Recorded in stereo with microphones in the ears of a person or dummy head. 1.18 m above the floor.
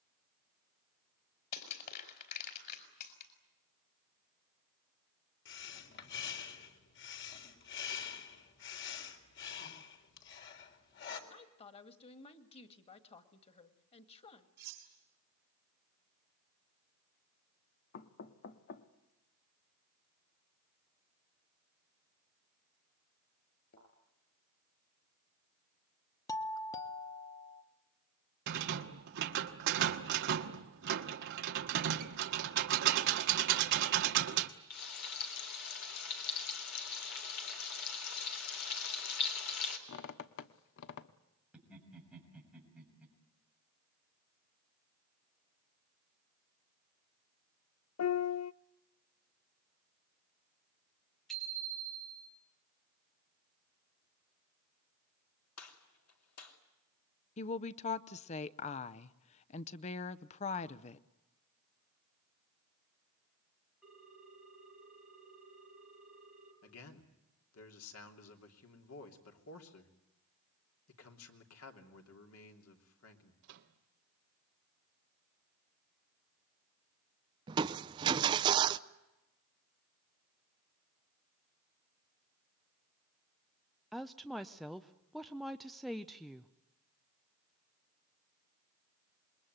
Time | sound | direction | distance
1.5 | crushing | 60° left (ahead or behind) | 5 m
5.5 | breathing | 65° left (ahead or behind) | 3.5 m
11.3 | a woman speaking | 30° left (ahead or behind) | 2 m
14.6 | cutlery clinking | 55° right (ahead or behind) | 6 m
17.9 | knocking | 45° left (ahead or behind) | 1.4 m
23.7 | a thud | 60° left (ahead or behind) | 8 m
26.3 | a doorbell | 20° left (ahead or behind) | 1.2 m
28.5 | a rattle | 65° right (ahead or behind) | 1.2 m
34.7 | frying | 80° left | 3 m
39.9 | a squeak | 60° left (ahead or behind) | 1.1 m
41.5 | laughter | 10° right (ahead or behind) | 6 m
48.0 | a piano | 80° left | 0.5 m
51.3 | a bicycle bell | centre (ahead or behind) | 4.5 m
55.6 | a gunshot | 85° left | 3 m
57.4 | a woman speaking | 35° left (ahead or behind) | 0.7 m
63.8 | a ringtone | 5° right (ahead or behind) | 5 m
66.6 | a man speaking | 80° left | 3 m
73.4 | a microwave | 70° right (ahead or behind) | 1.4 m
77.5 | crushing | 20° right (ahead or behind) | 0.6 m
83.9 | a woman speaking | centre (ahead or behind) | 0.6 m